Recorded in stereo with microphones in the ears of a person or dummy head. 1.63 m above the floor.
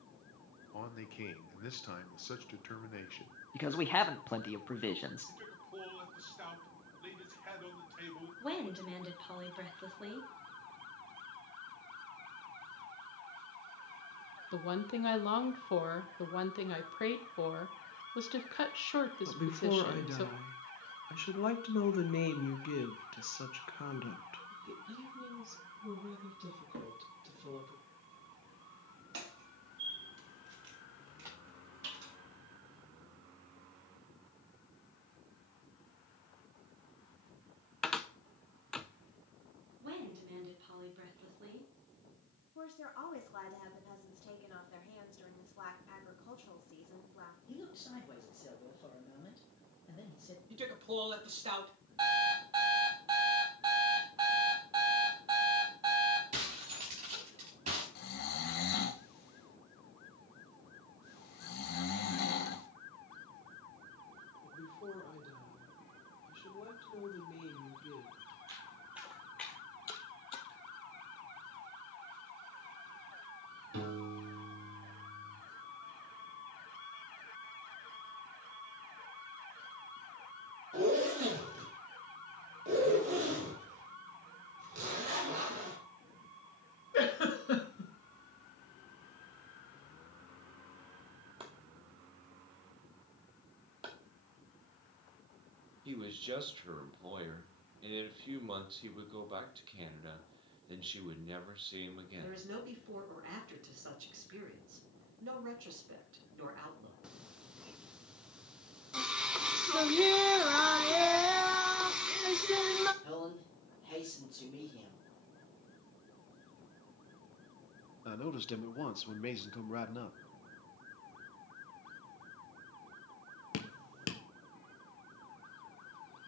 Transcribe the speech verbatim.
On they came, and this time with such determination. Because we haven't plenty of provisions. He took a pull at the stout, laid his head on the table, and When? demanded Polly breathlessly. The one thing I longed for, the one thing I prayed for, was to cut short this But before I die, so I should like to know the name you give to such conduct. The evenings were rather difficult to fill up with. When? demanded Polly breathlessly. Of course, they're always glad to have the peasants taken off their hands during the slack agricultural season while... He looked sideways at Sylvia for a moment, and then he said... He took a pull at the stout. But before I die, I should like to know the name you give. He was just her employer, and in a few months he would go back to Canada. Then she would never see him again. There is no before or after to such experience, no retrospect nor outlook. So here I am. This is my... Helen hastened to meet him. I noticed him at once when Mason come riding up.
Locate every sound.
0.7 s a man speaking: 60° left (ahead or behind), 1.0 m
3.5 s a man speaking: 10° left (ahead or behind), 0.7 m
5.3 s a man speaking: 10° right (ahead or behind), 3 m
8.4 s a woman speaking: 5° right (ahead or behind), 3 m
14.5 s a woman speaking: 70° left (ahead or behind), 1.4 m
19.2 s a woman speaking: 55° left (ahead or behind), 1.3 m
24.5 s a woman speaking: 40° right (ahead or behind), 7.5 m
26.7 s a crack: 70° right (ahead or behind), 2.5 m
31.2 s tapping: 15° right (ahead or behind), 6 m
37.8 s a cupboard door: 5° left (ahead or behind), 0.8 m
39.8 s a woman speaking: 60° right (ahead or behind), 3 m
42.5 s a woman speaking: 80° left, 2.5 m
47.5 s a man speaking: 25° left (ahead or behind), 2 m
50.5 s a man speaking: 35° right (ahead or behind), 3.5 m
52.0 s an alarm clock: 25° right (ahead or behind), 2 m
56.3 s breaking glass: 40° right (ahead or behind), 6 m
58.0 s snoring: 60° left (ahead or behind), 1.9 m
64.4 s a woman speaking: 35° left (ahead or behind), 3.5 m
68.5 s footsteps: 20° right (ahead or behind), 2.5 m; by 70.6 s 40° left (ahead or behind), 3.5 m
73.7 s a piano: 65° right (ahead or behind), 3 m
80.7 s a zipper: 45° right (ahead or behind), 4 m
86.9 s a giggle: 65° left (ahead or behind), 2.5 m
91.4 s chopping: 30° right (ahead or behind), 2 m
95.8 s a man speaking: 30° right (ahead or behind), 1.8 m
102.2 s a man speaking: 75° right (ahead or behind), 3.5 m
107.0 s singing: 5° right (ahead or behind), 0.7 m
113.0 s a man speaking: 5° right (ahead or behind), 4.5 m
118.0 s a man speaking: 40° left (ahead or behind), 1.2 m
123.5 s dripping: 85° left, 1.2 m